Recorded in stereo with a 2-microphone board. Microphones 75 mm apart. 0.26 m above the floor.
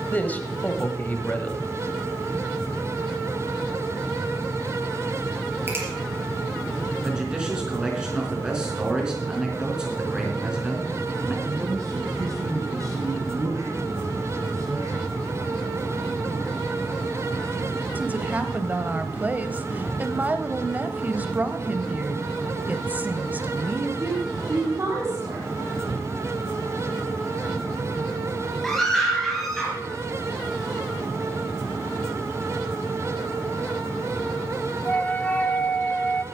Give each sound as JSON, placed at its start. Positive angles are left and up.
{"t": 0.1, "sound": "a man speaking", "side_deg": 20, "distance_m": 1.1}
{"t": 5.7, "sound": "a finger snap", "side_deg": -30, "distance_m": 4.5}
{"t": 7.0, "sound": "a man speaking", "side_deg": -10, "distance_m": 3.5}
{"t": 11.4, "sound": "a man speaking", "side_deg": -45, "distance_m": 2.5}
{"t": 17.9, "sound": "a woman speaking", "side_deg": -20, "distance_m": 0.9}
{"t": 24.0, "sound": "a woman speaking", "side_deg": -40, "distance_m": 2.0}
{"t": 28.6, "sound": "a scream", "side_deg": 5, "distance_m": 2.0}
{"t": 34.9, "sound": "a flute", "side_deg": 20, "distance_m": 0.6}